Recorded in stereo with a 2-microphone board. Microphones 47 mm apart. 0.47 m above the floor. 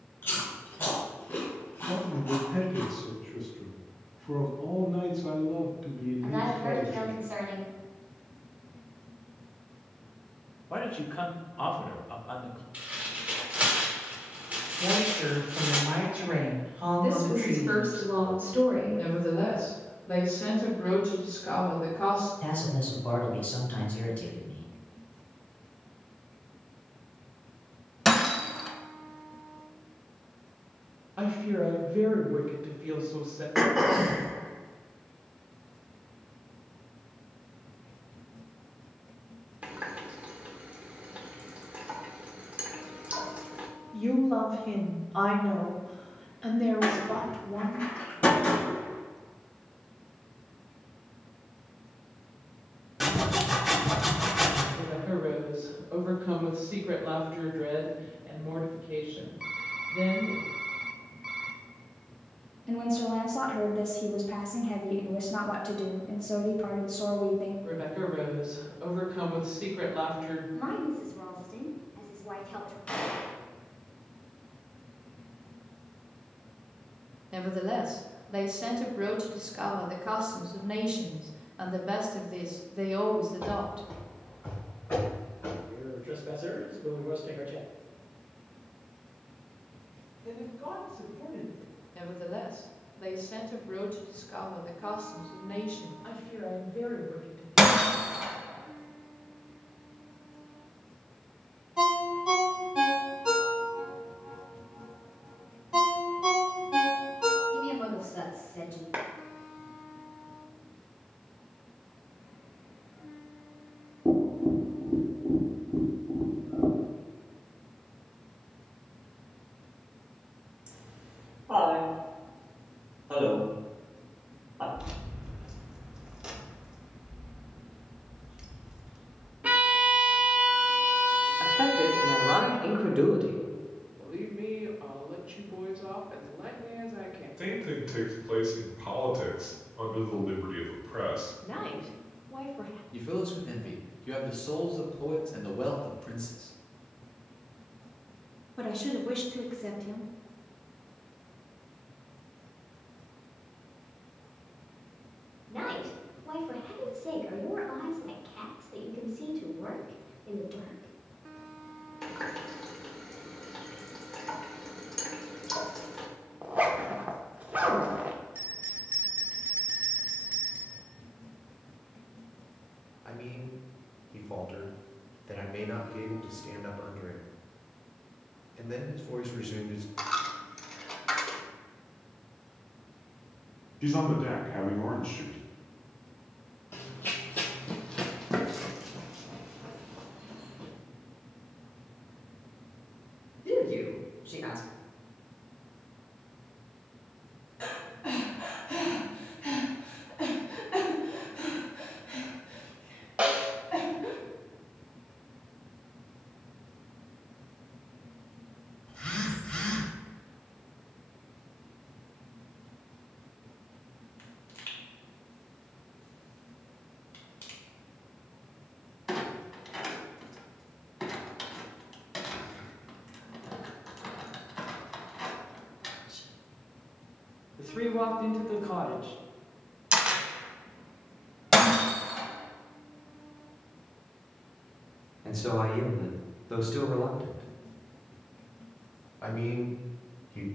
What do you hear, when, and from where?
0.2 s chewing: 50° left (ahead or behind), 2.0 m
1.9 s a man speaking: centre (ahead or behind), 1.3 m
6.2 s a woman speaking: 40° right (ahead or behind), 1.7 m
10.7 s a man speaking: 25° left (ahead or behind), 0.7 m
12.7 s tearing paper: 30° right (ahead or behind), 1.6 m
14.8 s a woman speaking: 30° right (ahead or behind), 1.3 m
17.0 s a woman speaking: 50° right (ahead or behind), 1.5 m
19.0 s a woman speaking: 35° left (ahead or behind), 1.1 m
22.4 s a man speaking: 40° left (ahead or behind), 1.5 m
28.1 s breaking glass: 5° left (ahead or behind), 0.7 m
31.2 s a woman speaking: 35° right (ahead or behind), 0.9 m
33.5 s throat clearing: 5° right (ahead or behind), 1.0 m
39.6 s a running tap: 30° right (ahead or behind), 0.7 m
43.9 s a woman speaking: 10° left (ahead or behind), 0.8 m
46.8 s a door slam: 35° left (ahead or behind), 2.0 m
53.0 s sawing: 5° right (ahead or behind), 0.5 m
54.7 s a woman speaking: 40° right (ahead or behind), 1.3 m
59.4 s typing on a keyboard: 15° right (ahead or behind), 0.5 m
62.7 s a woman speaking: 15° left (ahead or behind), 0.8 m
67.6 s a woman speaking: 20° right (ahead or behind), 1.4 m
70.5 s a woman speaking: 20° left (ahead or behind), 0.9 m
72.9 s a gunshot: 30° left (ahead or behind), 1.1 m
77.3 s a woman speaking: 20° right (ahead or behind), 0.7 m
83.4 s running footsteps: 35° right (ahead or behind), 0.8 m; by 85.6 s 50° left (ahead or behind), 3 m
85.7 s a man speaking: 35° right (ahead or behind), 1.1 m
90.2 s a woman speaking: 20° left (ahead or behind), 1.5 m
92.0 s a woman speaking: 30° left (ahead or behind), 0.8 m
96.0 s a woman speaking: 45° left (ahead or behind), 1.2 m
97.6 s breaking glass: 10° right (ahead or behind), 1.8 m
101.8 s a ringtone: 15° right (ahead or behind), 1.3 m
107.5 s a woman speaking: 55° left (ahead or behind), 1.8 m
108.9 s a clap: 45° right (ahead or behind), 0.8 m
114.0 s tapping: 10° right (ahead or behind), 0.8 m
120.7 s laughter: 20° right (ahead or behind), 1.4 m
124.8 s keys jangling: 20° right (ahead or behind), 0.8 m
129.4 s a violin: 35° right (ahead or behind), 0.6 m
131.4 s a man speaking: 20° right (ahead or behind), 0.9 m
134.0 s a woman speaking: 25° right (ahead or behind), 1.0 m
137.4 s a man speaking: 15° right (ahead or behind), 1.9 m
141.4 s a woman speaking: 15° left (ahead or behind), 0.7 m
142.9 s a man speaking: 20° left (ahead or behind), 1.0 m
148.6 s a woman speaking: 10° left (ahead or behind), 0.8 m
155.5 s a woman speaking: centre (ahead or behind), 1.2 m
162.0 s a running tap: 10° left (ahead or behind), 0.9 m
166.4 s a zipper: 35° right (ahead or behind), 0.5 m
168.3 s a bell: 45° right (ahead or behind), 1.3 m
173.1 s a man speaking: 5° left (ahead or behind), 1.0 m
180.0 s a dropped coin: 10° left (ahead or behind), 0.7 m
183.8 s a man speaking: 20° left (ahead or behind), 0.7 m
186.7 s running footsteps: 60° left (ahead or behind), 0.9 m; by 190.7 s 20° right (ahead or behind), 2 m
193.4 s a man speaking: 50° left (ahead or behind), 1.4 m
197.6 s breathing: 30° left (ahead or behind), 1.6 m
203.2 s a snare drum: 30° right (ahead or behind), 0.9 m
208.9 s a phone buzzing: 25° left (ahead or behind), 0.6 m
214.2 s a pop: 55° left (ahead or behind), 1.0 m
219.1 s a clunk: centre (ahead or behind), 0.8 m
226.1 s whispering: 10° right (ahead or behind), 1.0 m
227.6 s a man speaking: 20° left (ahead or behind), 0.8 m
229.9 s a camera shutter: 25° right (ahead or behind), 0.9 m
231.5 s breaking glass: 5° left (ahead or behind), 1.5 m
235.2 s a man speaking: 10° left (ahead or behind), 1.1 m
239.2 s a man speaking: 45° left (ahead or behind), 1.6 m